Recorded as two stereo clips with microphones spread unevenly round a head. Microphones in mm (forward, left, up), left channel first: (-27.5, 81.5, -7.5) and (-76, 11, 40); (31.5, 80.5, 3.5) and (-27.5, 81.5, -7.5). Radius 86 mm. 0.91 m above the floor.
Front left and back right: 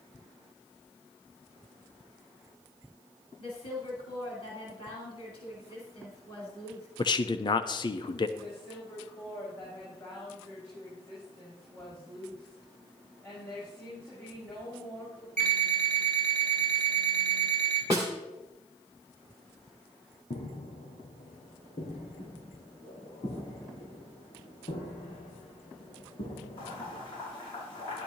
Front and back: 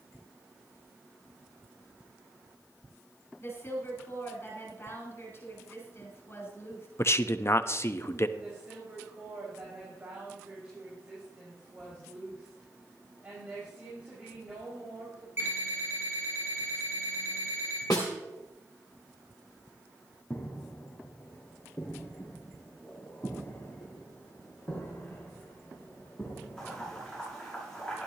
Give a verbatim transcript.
The silver cord that had bound her to existence was loose. But she did not see who did it. The silver cord that had bound her to existence was loose, and there seemed to be no more.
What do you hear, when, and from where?
3.4 s a woman speaking: 45° left, 7 m
7.0 s a man speaking: 45° left, 0.8 m
8.4 s a woman speaking: 110° left, 5.5 m
15.4 s an alarm clock: 135° left, 6.5 m
17.9 s a snare drum: 55° right, 1.5 m
20.3 s footsteps: 50° left, 3 m; by 27.2 s 60° left, 7 m
26.6 s boiling: 80° left, 7 m